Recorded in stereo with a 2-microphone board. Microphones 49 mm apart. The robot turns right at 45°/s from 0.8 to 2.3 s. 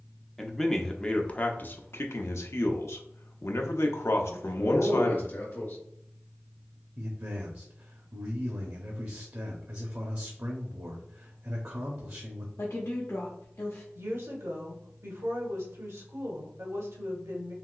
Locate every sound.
0.4 s a man speaking: 10° left, 0.6 m; by 5.3 s 75° left, 0.6 m
4.3 s a man speaking: 50° left (ahead or behind), 1.2 m
7.0 s a man speaking: 55° right (ahead or behind), 0.6 m
12.6 s a woman speaking: 65° left (ahead or behind), 0.7 m
13.9 s a woman speaking: 85° right, 1.3 m